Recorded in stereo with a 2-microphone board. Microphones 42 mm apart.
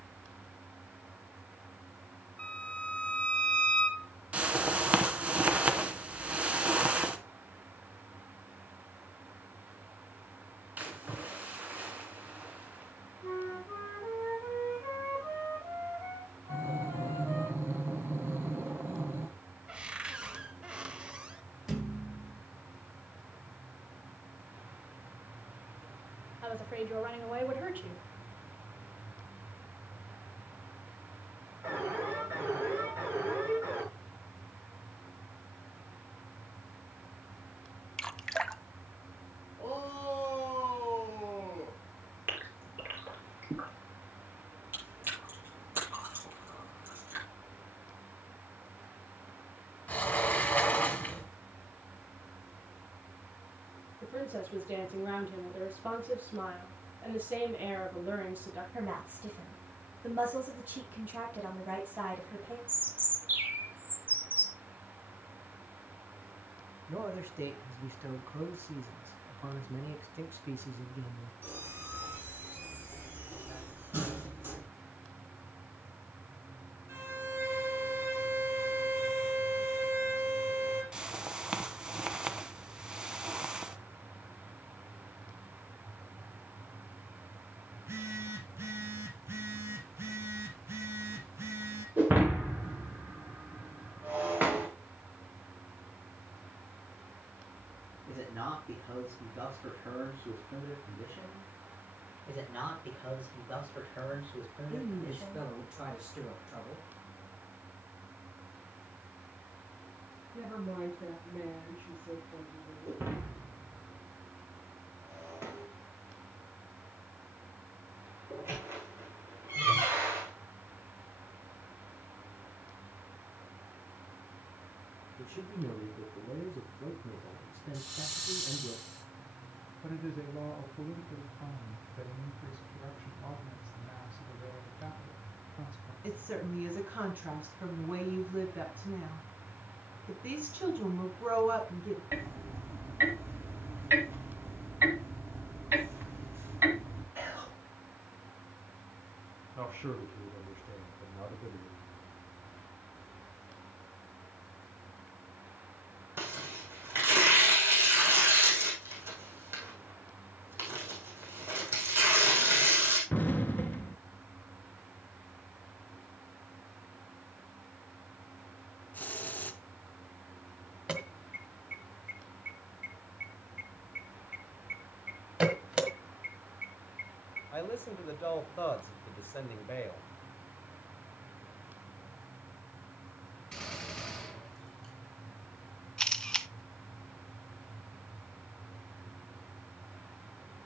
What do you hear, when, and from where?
2.4 s a violin: 20° left (ahead or behind), 1.5 m
4.3 s a whoosh: 30° right (ahead or behind), 1.1 m
10.8 s a splash: 45° right (ahead or behind), 2.5 m
13.2 s a flute: 85° right, 6.5 m
16.5 s breathing: 65° right (ahead or behind), 1.7 m
19.7 s a cupboard door: 25° right (ahead or behind), 0.8 m
21.7 s a thud: 15° right (ahead or behind), 2 m
26.4 s a woman speaking: 45° right (ahead or behind), 2 m
31.6 s an alarm: 75° right (ahead or behind), 7.5 m
38.0 s dripping: 15° left (ahead or behind), 0.5 m
39.6 s a shout: 70° right (ahead or behind), 7 m
42.3 s a gasp: 55° right (ahead or behind), 4.5 m
44.7 s chewing: 55° right (ahead or behind), 7.5 m
49.9 s a sliding door: 35° left (ahead or behind), 1.9 m
54.0 s a woman speaking: 50° right (ahead or behind), 8 m
58.7 s a woman speaking: 50° right (ahead or behind), 8.5 m
62.7 s a bird: 50° right (ahead or behind), 1.8 m
66.9 s a man speaking: 65° right (ahead or behind), 2 m
71.4 s a squeak: 65° right (ahead or behind), 7.5 m
76.9 s a violin: 80° right, 5.5 m
80.9 s a whoosh: 15° right (ahead or behind), 0.9 m
87.7 s a phone buzzing: 75° right (ahead or behind), 1.5 m
92.0 s breaking glass: 50° right (ahead or behind), 3.5 m
98.1 s a man speaking: 55° right (ahead or behind), 5 m
102.3 s a man speaking: 40° right (ahead or behind), 7.5 m
104.7 s a man speaking: 25° right (ahead or behind), 6 m
110.3 s a woman speaking: 45° right (ahead or behind), 7.5 m
112.8 s breaking glass: 85° right, 2.5 m
118.3 s a squeak: 70° right (ahead or behind), 6.5 m
125.2 s a man speaking: 75° right (ahead or behind), 5.5 m
127.7 s a hiss: 5° right (ahead or behind), 3 m
129.8 s a man speaking: 35° right (ahead or behind), 2 m
136.0 s a woman speaking: 50° right (ahead or behind), 3.5 m
142.1 s ticking: 65° right (ahead or behind), 2 m
147.2 s whispering: 60° right (ahead or behind), 5 m
149.6 s a man speaking: 65° right (ahead or behind), 3 m
156.2 s tearing paper: 60° right (ahead or behind), 5 m
163.1 s an explosion: 40° left (ahead or behind), 0.8 m
168.9 s a hiss: 40° left (ahead or behind), 0.7 m
170.9 s an alarm: 25° right (ahead or behind), 1.4 m
177.5 s a man speaking: 50° left (ahead or behind), 1.2 m
183.5 s a gunshot: 10° left (ahead or behind), 5.5 m
186.0 s a camera shutter: 15° left (ahead or behind), 0.5 m